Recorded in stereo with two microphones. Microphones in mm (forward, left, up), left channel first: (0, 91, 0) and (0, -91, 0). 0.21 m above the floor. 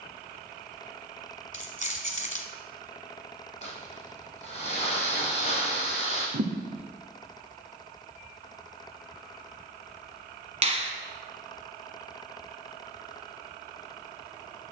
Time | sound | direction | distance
1.5 | keys jangling | 45° left (ahead or behind) | 1.2 m
3.6 | crumpling | 40° left (ahead or behind) | 5 m
6.3 | a thud | 80° right | 2.5 m
10.6 | a finger snap | 35° right (ahead or behind) | 1.3 m